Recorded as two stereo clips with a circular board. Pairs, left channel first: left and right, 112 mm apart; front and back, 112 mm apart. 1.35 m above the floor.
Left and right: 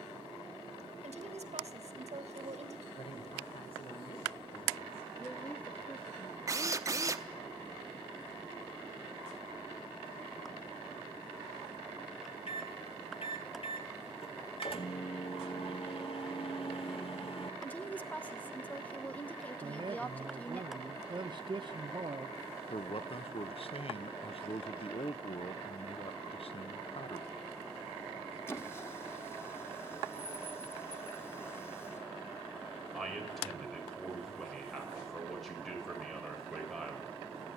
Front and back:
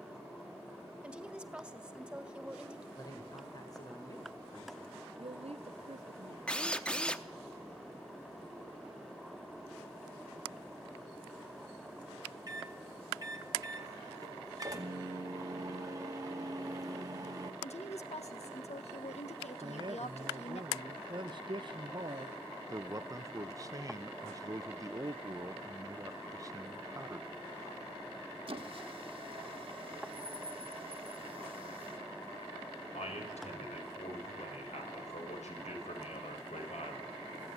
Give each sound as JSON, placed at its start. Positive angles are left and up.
{"t": 1.0, "sound": "a woman speaking", "azimuth_deg": -100, "distance_m": 1.6}
{"t": 3.0, "sound": "a man speaking", "azimuth_deg": 55, "distance_m": 5.0}
{"t": 5.2, "sound": "a woman speaking", "azimuth_deg": 170, "distance_m": 0.7}
{"t": 6.5, "sound": "a drill", "azimuth_deg": -70, "distance_m": 0.9}
{"t": 12.5, "sound": "a microwave", "azimuth_deg": 125, "distance_m": 2.0}
{"t": 17.6, "sound": "a woman speaking", "azimuth_deg": 15, "distance_m": 1.4}
{"t": 19.6, "sound": "a man speaking", "azimuth_deg": -135, "distance_m": 0.9}
{"t": 22.7, "sound": "a man speaking", "azimuth_deg": 120, "distance_m": 0.8}
{"t": 28.5, "sound": "a squeak", "azimuth_deg": 155, "distance_m": 1.5}
{"t": 32.9, "sound": "a man speaking", "azimuth_deg": 0, "distance_m": 6.0}